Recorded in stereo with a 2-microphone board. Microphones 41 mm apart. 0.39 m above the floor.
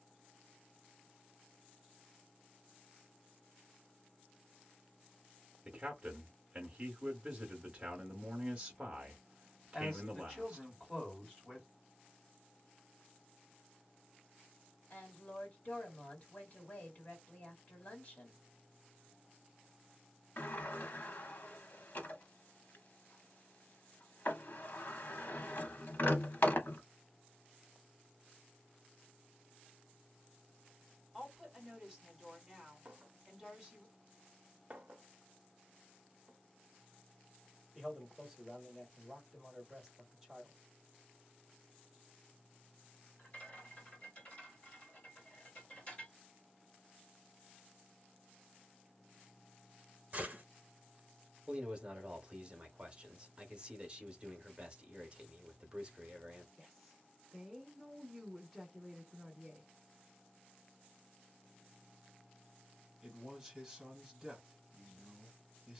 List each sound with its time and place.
5.7 s a man speaking: 20° right (ahead or behind), 0.8 m
9.7 s a man speaking: 20° left (ahead or behind), 1.8 m
14.9 s a woman speaking: 45° left (ahead or behind), 1.5 m
20.4 s a sliding door: 50° left (ahead or behind), 0.5 m
26.6 s tapping: 65° left (ahead or behind), 0.5 m
31.1 s a woman speaking: 5° right (ahead or behind), 1.6 m
32.9 s a clink: 40° right (ahead or behind), 0.5 m
37.8 s a man speaking: 5° right (ahead or behind), 1.4 m
43.2 s a rattle: 35° left (ahead or behind), 1.7 m
50.1 s a gunshot: 45° right (ahead or behind), 1.0 m
51.5 s a man speaking: 30° right (ahead or behind), 0.8 m
56.6 s a woman speaking: centre (ahead or behind), 0.8 m
63.0 s a man speaking: 5° right (ahead or behind), 1.8 m